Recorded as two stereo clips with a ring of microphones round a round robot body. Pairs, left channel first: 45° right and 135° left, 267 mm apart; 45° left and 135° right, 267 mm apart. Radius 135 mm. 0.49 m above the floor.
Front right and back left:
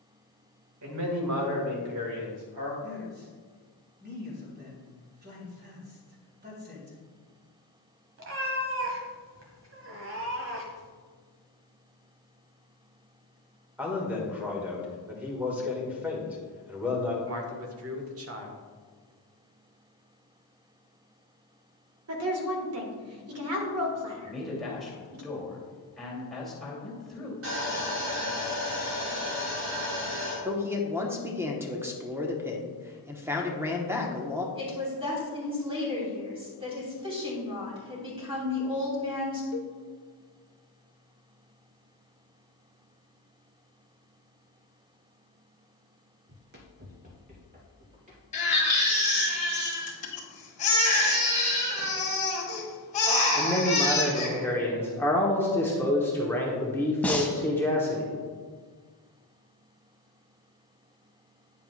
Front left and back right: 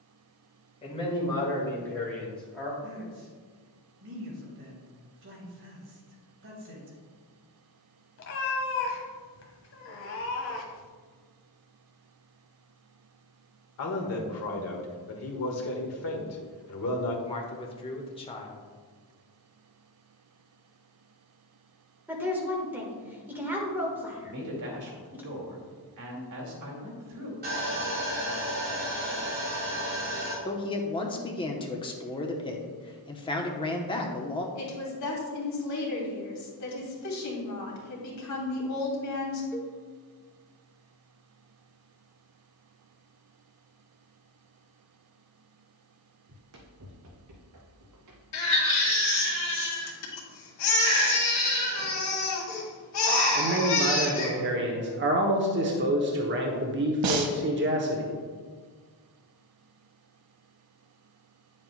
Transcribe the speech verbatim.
In many modern day periods, our Birds. Millions of them, flying fast. That's it. Alan then cried out that he was getting faint and will not. Martha withdrew with the child. But there's one thing. You can have a road planner. I made a dash for the door, and as I went through. So he at once began to explore the pit, and found it ran back a long. It was thus in his later years that his fishing rod had become the old man's. In many modern day periods, are almost disposed to rank the beef of sagacity.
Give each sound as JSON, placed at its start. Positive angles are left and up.
{"t": 0.8, "sound": "a man speaking", "azimuth_deg": 110, "distance_m": 1.9}
{"t": 2.8, "sound": "a man speaking", "azimuth_deg": -175, "distance_m": 3.0}
{"t": 8.2, "sound": "a cat meowing", "azimuth_deg": 90, "distance_m": 1.2}
{"t": 13.8, "sound": "a man speaking", "azimuth_deg": 50, "distance_m": 1.6}
{"t": 17.2, "sound": "a man speaking", "azimuth_deg": 110, "distance_m": 1.1}
{"t": 22.1, "sound": "a woman speaking", "azimuth_deg": 145, "distance_m": 1.5}
{"t": 24.2, "sound": "a man speaking", "azimuth_deg": -135, "distance_m": 2.5}
{"t": 27.4, "sound": "sawing", "azimuth_deg": 170, "distance_m": 3.0}
{"t": 30.4, "sound": "a man speaking", "azimuth_deg": 70, "distance_m": 0.9}
{"t": 34.5, "sound": "a woman speaking", "azimuth_deg": 65, "distance_m": 2.5}
{"t": 39.5, "sound": "a cowbell", "azimuth_deg": -35, "distance_m": 0.9}
{"t": 46.3, "sound": "running footsteps", "azimuth_deg": -175, "distance_m": 1.3}
{"t": 48.3, "sound": "a baby crying", "azimuth_deg": 20, "distance_m": 2.0}
{"t": 53.4, "sound": "a man speaking", "azimuth_deg": -125, "distance_m": 0.9}
{"t": 57.0, "sound": "breathing", "azimuth_deg": -130, "distance_m": 0.7}